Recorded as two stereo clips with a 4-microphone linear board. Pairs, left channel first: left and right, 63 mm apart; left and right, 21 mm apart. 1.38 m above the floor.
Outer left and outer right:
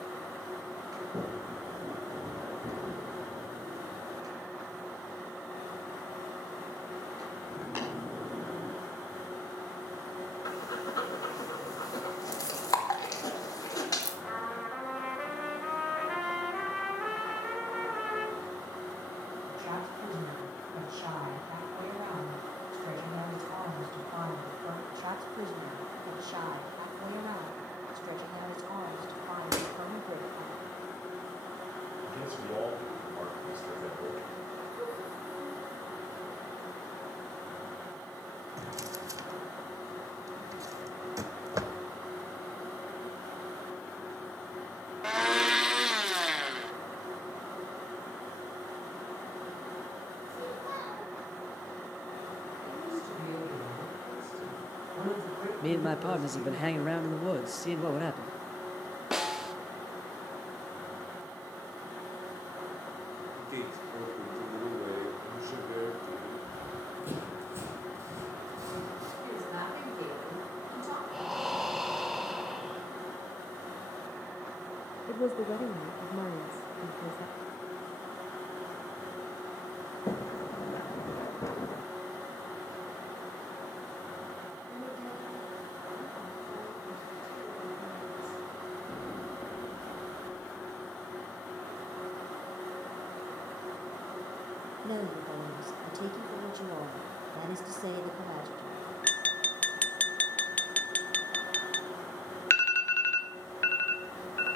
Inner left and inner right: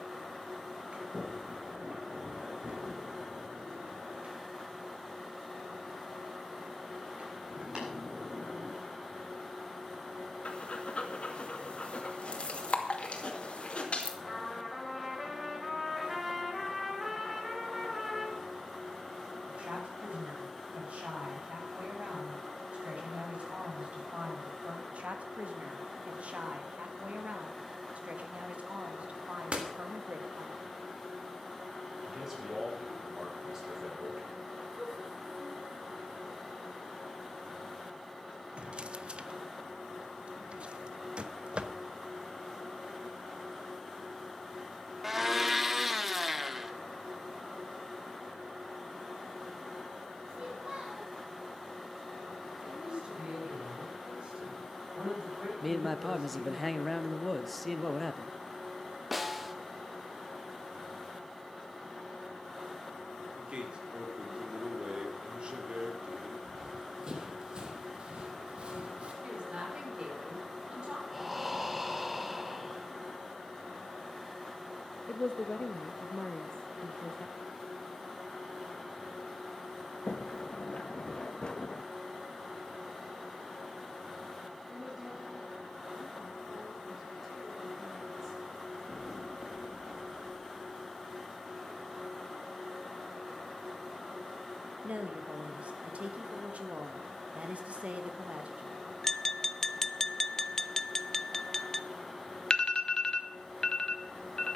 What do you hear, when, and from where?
0.9 s a sliding door: 60° right (ahead or behind), 4 m
7.8 s tapping: 35° right (ahead or behind), 9 m
10.4 s breathing: 60° left (ahead or behind), 2.5 m
14.2 s a trumpet: 10° right (ahead or behind), 2.5 m
19.5 s a woman speaking: 80° right, 6 m
24.9 s a woman speaking: 85° right, 2.5 m
29.5 s a door slam: 60° right (ahead or behind), 3.5 m
32.0 s a man speaking: 20° right (ahead or behind), 7.5 m
34.7 s laughter: 25° right (ahead or behind), 6 m
38.6 s a drawer: 55° right (ahead or behind), 0.9 m
45.0 s a blender: 10° right (ahead or behind), 0.9 m
50.3 s a child speaking: 50° right (ahead or behind), 6.5 m
52.6 s a woman speaking: 40° right (ahead or behind), 6.5 m
55.6 s a man speaking: centre (ahead or behind), 0.9 m
59.1 s a snare drum: 5° right (ahead or behind), 1.0 m
63.4 s a man speaking: 50° right (ahead or behind), 2.5 m
66.5 s running footsteps: 25° right (ahead or behind), 2.5 m; by 69.1 s 55° right (ahead or behind), 3 m
69.2 s a woman speaking: 45° right (ahead or behind), 5.5 m
71.1 s breathing: 5° right (ahead or behind), 1.2 m
75.1 s a woman speaking: 40° left (ahead or behind), 0.6 m
80.1 s a sliding door: 45° left (ahead or behind), 0.8 m
84.7 s a woman speaking: 15° right (ahead or behind), 6.5 m
88.9 s an explosion: centre (ahead or behind), 6.5 m
94.8 s a woman speaking: 85° right, 1.5 m
99.0 s tapping: 20° left (ahead or behind), 0.6 m
102.5 s an alarm: 40° left (ahead or behind), 1.2 m